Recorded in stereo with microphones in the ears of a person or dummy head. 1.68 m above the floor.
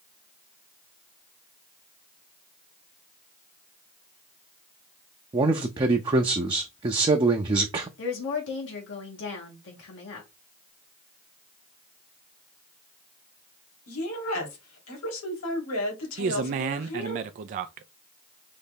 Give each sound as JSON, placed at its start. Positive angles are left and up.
{"t": 5.3, "sound": "a man speaking", "side_deg": -25, "distance_m": 0.6}
{"t": 8.0, "sound": "a woman speaking", "side_deg": 70, "distance_m": 1.5}
{"t": 13.9, "sound": "a woman speaking", "side_deg": 90, "distance_m": 2.5}
{"t": 16.2, "sound": "a man speaking", "side_deg": -35, "distance_m": 0.5}